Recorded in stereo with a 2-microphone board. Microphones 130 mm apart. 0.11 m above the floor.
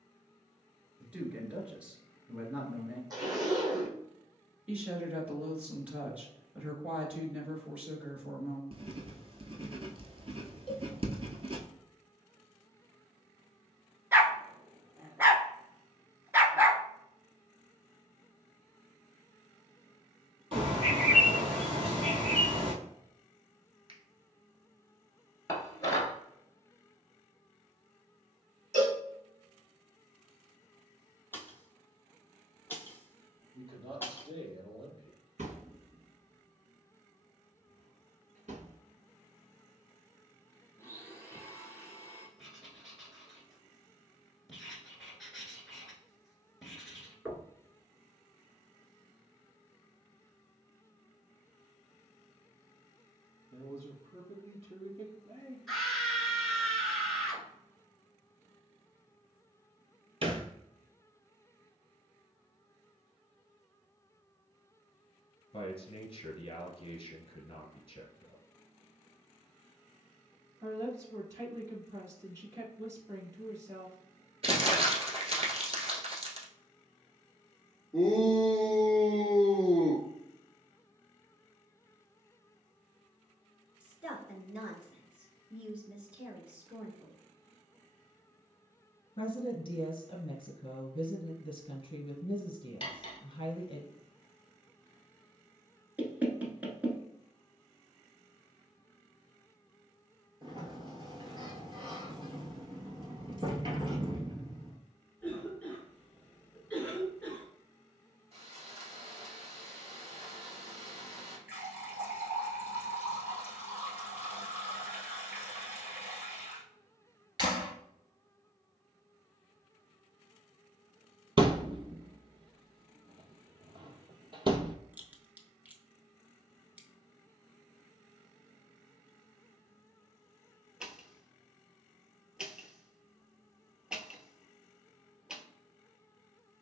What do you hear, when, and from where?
1.0 s a man speaking: 10° right (ahead or behind), 1.5 m
3.1 s a zipper: 30° right (ahead or behind), 1.8 m
4.7 s a woman speaking: 10° right (ahead or behind), 1.6 m
8.7 s writing: 45° right (ahead or behind), 0.7 m
10.7 s a cowbell: 40° left (ahead or behind), 1.2 m
14.1 s a dog barking: 20° right (ahead or behind), 0.6 m
20.5 s a bird: 45° right (ahead or behind), 1.4 m
23.9 s a finger snap: 45° right (ahead or behind), 1.1 m
25.5 s dishes clattering: 25° left (ahead or behind), 1.1 m
28.7 s a cowbell: 65° right (ahead or behind), 2.0 m
31.3 s a pop: 15° left (ahead or behind), 0.6 m
33.5 s a man speaking: 45° right (ahead or behind), 1.4 m
35.4 s a thud: 70° right (ahead or behind), 2 m
40.8 s a blender: 20° left (ahead or behind), 1.2 m
42.4 s writing: centre (ahead or behind), 1.3 m
47.2 s knocking: 15° right (ahead or behind), 1.1 m
53.5 s a man speaking: 50° right (ahead or behind), 2.0 m
55.7 s a scream: centre (ahead or behind), 1.6 m
60.2 s a thud: 45° right (ahead or behind), 0.8 m
65.5 s a man speaking: 40° left (ahead or behind), 1.3 m
70.6 s a woman speaking: 25° right (ahead or behind), 1.7 m
74.4 s crumpling: 50° right (ahead or behind), 1.2 m
77.9 s a shout: 5° left (ahead or behind), 1.1 m
83.8 s a woman speaking: 10° right (ahead or behind), 1.5 m
89.2 s a woman speaking: 40° left (ahead or behind), 1.3 m
92.8 s cutlery clinking: 35° left (ahead or behind), 1.1 m
96.0 s knocking: 10° right (ahead or behind), 1.1 m
100.4 s a sliding door: 40° right (ahead or behind), 0.9 m
105.2 s a cough: 10° left (ahead or behind), 1.4 m
108.3 s sawing: 50° right (ahead or behind), 1.7 m
111.5 s a running tap: 15° right (ahead or behind), 1.4 m
117.4 s a clap: 35° right (ahead or behind), 1.2 m
121.4 s a thud: 40° right (ahead or behind), 0.5 m
124.9 s a crack: 15° right (ahead or behind), 0.7 m
130.8 s a pop: 5° right (ahead or behind), 0.6 m